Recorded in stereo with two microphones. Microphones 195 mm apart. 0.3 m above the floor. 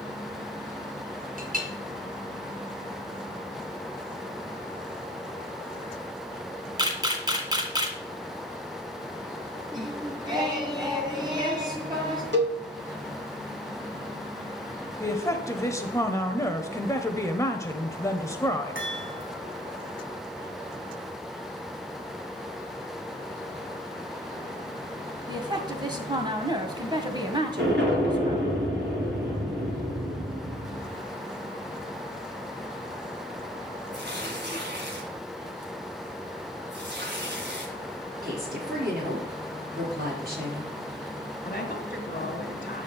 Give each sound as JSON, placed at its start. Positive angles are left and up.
{"t": 1.4, "sound": "a clink", "side_deg": -45, "distance_m": 2.5}
{"t": 6.8, "sound": "a camera shutter", "side_deg": -20, "distance_m": 1.8}
{"t": 9.7, "sound": "singing", "side_deg": -20, "distance_m": 2.5}
{"t": 12.3, "sound": "a cowbell", "side_deg": -70, "distance_m": 3.5}
{"t": 15.0, "sound": "a woman speaking", "side_deg": 15, "distance_m": 1.0}
{"t": 18.8, "sound": "a chime", "side_deg": -85, "distance_m": 3.0}
{"t": 25.3, "sound": "a woman speaking", "side_deg": -20, "distance_m": 1.7}
{"t": 27.6, "sound": "an explosion", "side_deg": -70, "distance_m": 4.0}
{"t": 33.9, "sound": "tearing paper", "side_deg": -65, "distance_m": 2.5}
{"t": 38.2, "sound": "a woman speaking", "side_deg": -50, "distance_m": 4.5}
{"t": 41.5, "sound": "a woman speaking", "side_deg": 50, "distance_m": 1.8}